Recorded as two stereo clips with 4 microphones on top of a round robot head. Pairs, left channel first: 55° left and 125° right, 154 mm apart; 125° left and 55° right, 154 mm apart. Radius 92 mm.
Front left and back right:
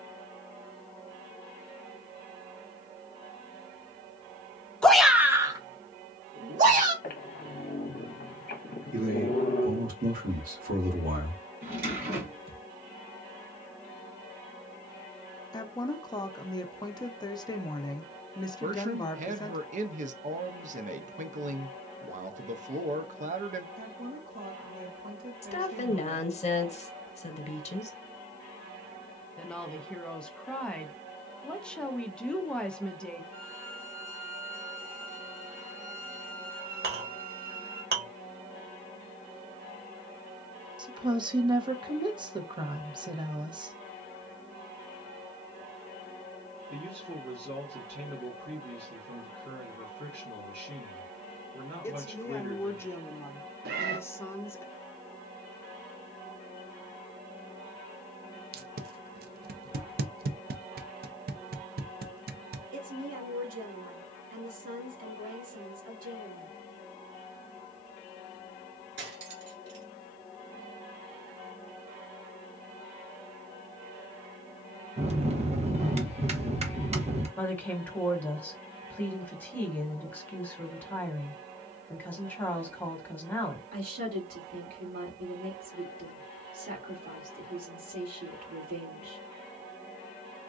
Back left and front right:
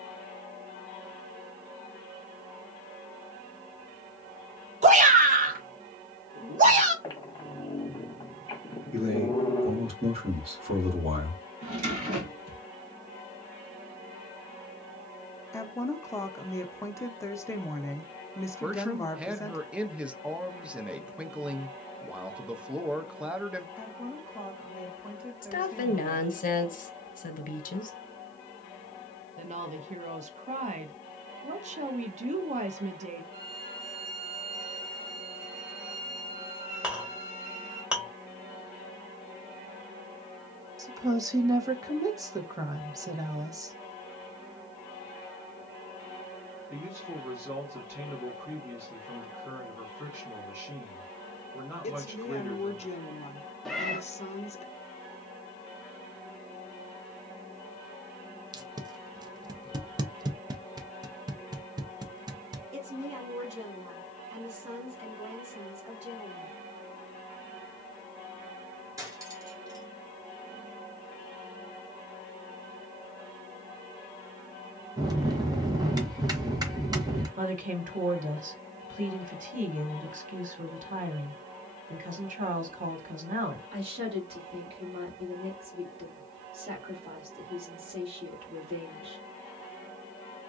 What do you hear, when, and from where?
4.8 s a shout: 30° right, 1.0 m; by 6.9 s 95° right, 1.7 m
7.0 s a squeak: 60° left, 0.8 m
8.9 s a man speaking: 105° right, 2 m
11.6 s a drawer: 95° right, 2 m
15.5 s a woman speaking: 75° left, 0.7 m
18.6 s a man speaking: 140° right, 0.6 m
23.8 s a woman speaking: 135° right, 1.7 m
25.4 s a woman speaking: 100° left, 1.0 m
29.4 s a woman speaking: 25° right, 0.6 m
33.3 s a violin: 105° right, 2.0 m
36.8 s a clink: 140° right, 1.3 m
40.8 s a woman speaking: 100° right, 0.9 m
46.7 s a man speaking: 135° right, 1.9 m
51.8 s a woman speaking: 120° left, 0.8 m
53.6 s a cat meowing: 150° right, 0.5 m
58.5 s tape being pulled: 120° right, 0.5 m
62.7 s a woman speaking: 100° right, 2.5 m
69.0 s cutlery clinking: 125° right, 1.2 m
75.0 s a bell: 110° right, 0.9 m
77.4 s a woman speaking: 20° right, 1.3 m
83.7 s a woman speaking: 105° right, 2 m